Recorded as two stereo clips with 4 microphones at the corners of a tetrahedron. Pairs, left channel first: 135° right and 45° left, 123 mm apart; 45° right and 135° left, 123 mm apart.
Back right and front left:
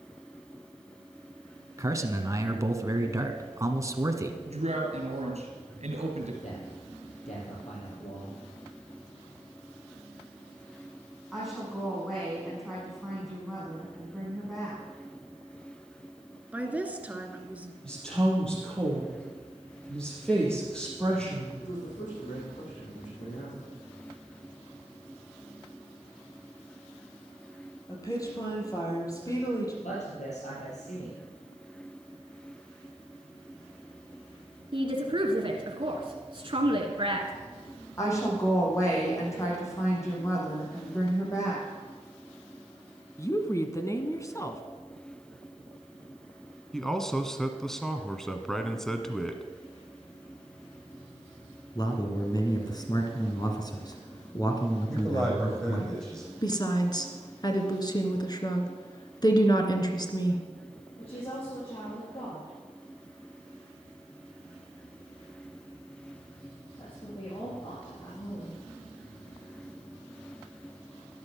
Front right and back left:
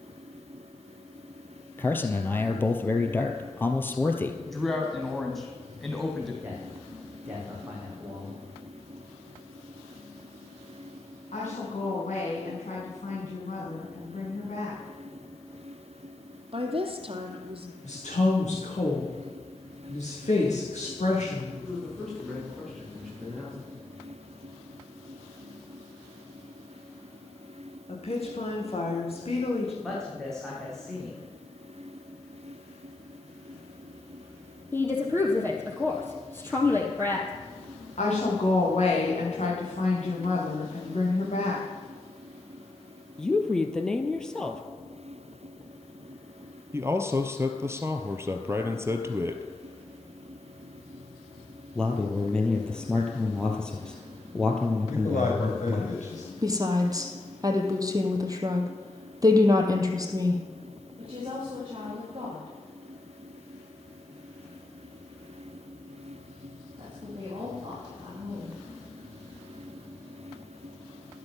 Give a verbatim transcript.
Carson and I are both very dark, almost swarthy. Drew out an orange and opened it. Yeah, yeah, I'll find that wall. I shall go away and try to find your mother and bring her back. By this time it was... His tone was cold, and his face expression. It was the first red question you should figure out. A pitch-blind fire speedily... Much of this I had seen. He disapproves of it, of course. Strongly, perhaps. I shall go away and try to find your mother and bring her back. You read the name yourself. He also set the sawhorse upright and said to it. Lobby were many of the smart young officers, walking on the library. Besides, added Lucien with a shrug, they do not interest me. But she's also a child of God. That's what we all thought.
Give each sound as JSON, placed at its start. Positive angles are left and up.
{"t": 1.8, "sound": "a man speaking", "azimuth_deg": 10, "distance_m": 1.3}
{"t": 4.5, "sound": "a man speaking", "azimuth_deg": 45, "distance_m": 3.0}
{"t": 6.4, "sound": "a man speaking", "azimuth_deg": -150, "distance_m": 5.0}
{"t": 11.3, "sound": "a woman speaking", "azimuth_deg": -45, "distance_m": 6.5}
{"t": 16.5, "sound": "a woman speaking", "azimuth_deg": 120, "distance_m": 1.7}
{"t": 17.8, "sound": "a woman speaking", "azimuth_deg": -50, "distance_m": 4.0}
{"t": 21.6, "sound": "a man speaking", "azimuth_deg": -130, "distance_m": 7.0}
{"t": 27.9, "sound": "a woman speaking", "azimuth_deg": -75, "distance_m": 4.0}
{"t": 29.8, "sound": "a woman speaking", "azimuth_deg": -130, "distance_m": 4.5}
{"t": 34.7, "sound": "a woman speaking", "azimuth_deg": 20, "distance_m": 1.6}
{"t": 38.0, "sound": "a woman speaking", "azimuth_deg": -70, "distance_m": 5.5}
{"t": 43.2, "sound": "a woman speaking", "azimuth_deg": -120, "distance_m": 1.1}
{"t": 46.7, "sound": "a man speaking", "azimuth_deg": 145, "distance_m": 1.1}
{"t": 51.8, "sound": "a man speaking", "azimuth_deg": -125, "distance_m": 1.8}
{"t": 54.9, "sound": "a man speaking", "azimuth_deg": -50, "distance_m": 7.0}
{"t": 56.4, "sound": "a woman speaking", "azimuth_deg": -175, "distance_m": 1.8}
{"t": 61.0, "sound": "a woman speaking", "azimuth_deg": -175, "distance_m": 6.0}
{"t": 66.8, "sound": "a woman speaking", "azimuth_deg": -175, "distance_m": 5.0}